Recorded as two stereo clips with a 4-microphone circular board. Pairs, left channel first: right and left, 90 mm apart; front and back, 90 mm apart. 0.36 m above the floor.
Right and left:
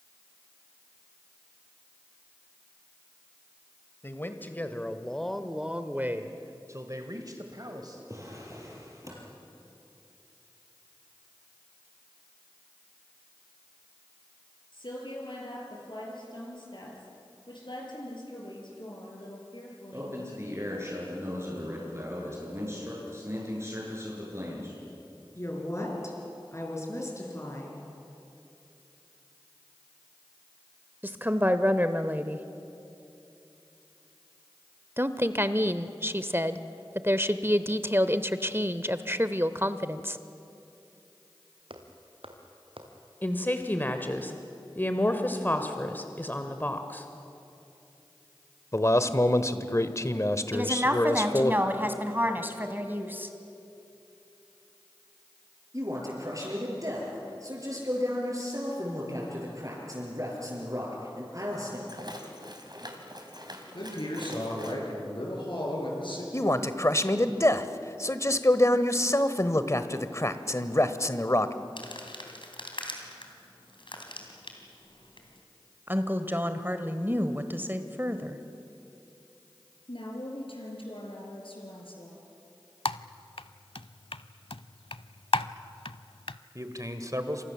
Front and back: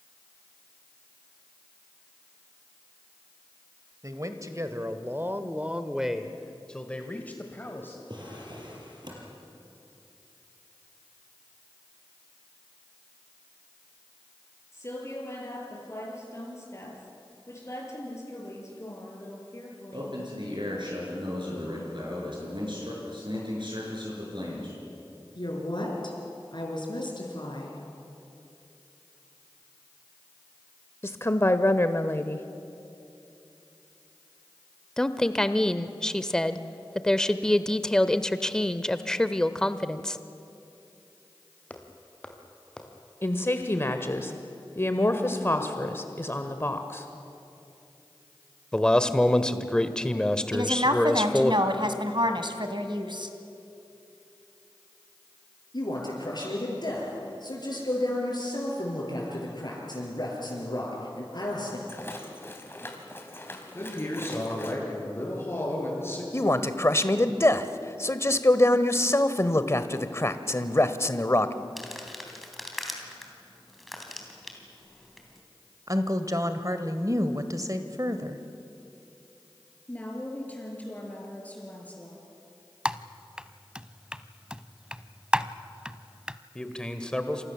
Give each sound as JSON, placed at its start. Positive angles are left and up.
{"t": 4.0, "sound": "a man speaking", "azimuth_deg": -145, "distance_m": 1.9}
{"t": 8.1, "sound": "a drawer", "azimuth_deg": 145, "distance_m": 5.5}
{"t": 14.7, "sound": "a woman speaking", "azimuth_deg": -60, "distance_m": 7.5}
{"t": 19.9, "sound": "a man speaking", "azimuth_deg": 150, "distance_m": 7.0}
{"t": 25.4, "sound": "a woman speaking", "azimuth_deg": -35, "distance_m": 5.5}
{"t": 31.0, "sound": "a woman speaking", "azimuth_deg": 40, "distance_m": 1.0}
{"t": 35.0, "sound": "a woman speaking", "azimuth_deg": 75, "distance_m": 0.9}
{"t": 41.7, "sound": "footsteps", "azimuth_deg": 75, "distance_m": 3.0}
{"t": 43.2, "sound": "a woman speaking", "azimuth_deg": -40, "distance_m": 1.4}
{"t": 48.7, "sound": "a man speaking", "azimuth_deg": -75, "distance_m": 1.2}
{"t": 50.5, "sound": "a woman speaking", "azimuth_deg": 155, "distance_m": 2.0}
{"t": 55.7, "sound": "a man speaking", "azimuth_deg": 40, "distance_m": 7.5}
{"t": 61.9, "sound": "a rattle", "azimuth_deg": 60, "distance_m": 3.0}
{"t": 63.7, "sound": "a man speaking", "azimuth_deg": -65, "distance_m": 7.5}
{"t": 66.3, "sound": "a man speaking", "azimuth_deg": -50, "distance_m": 1.2}
{"t": 71.8, "sound": "crumpling", "azimuth_deg": -90, "distance_m": 3.0}
{"t": 75.9, "sound": "a woman speaking", "azimuth_deg": 150, "distance_m": 1.3}
{"t": 79.9, "sound": "a woman speaking", "azimuth_deg": -75, "distance_m": 6.0}
{"t": 82.8, "sound": "typing on a keyboard", "azimuth_deg": -100, "distance_m": 0.7}
{"t": 86.5, "sound": "a man speaking", "azimuth_deg": 75, "distance_m": 1.8}